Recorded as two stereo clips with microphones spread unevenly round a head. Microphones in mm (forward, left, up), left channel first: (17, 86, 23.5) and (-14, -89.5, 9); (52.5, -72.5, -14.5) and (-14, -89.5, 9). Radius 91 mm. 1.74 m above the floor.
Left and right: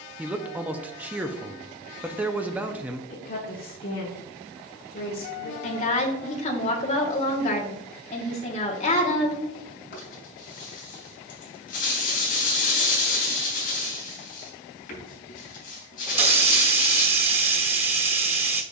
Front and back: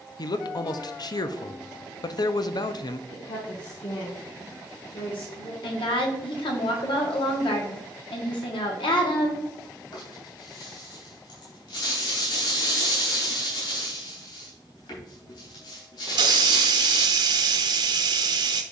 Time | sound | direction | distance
0.2 | a man speaking | 15° right | 0.7 m
3.1 | a woman speaking | 40° left | 1.6 m
5.6 | a woman speaking | 30° left | 1.6 m
9.9 | a rattle | 35° left | 3.5 m
16.1 | a hiss | 160° right | 1.2 m